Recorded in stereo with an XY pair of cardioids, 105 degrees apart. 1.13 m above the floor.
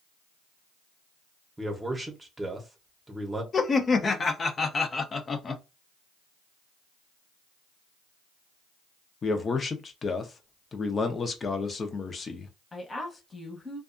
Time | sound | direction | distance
1.6 | a man speaking | 15° right | 0.9 m
3.5 | laughter | 35° left | 0.7 m
9.2 | a man speaking | 35° left | 0.7 m
12.7 | a woman speaking | 25° left | 1.1 m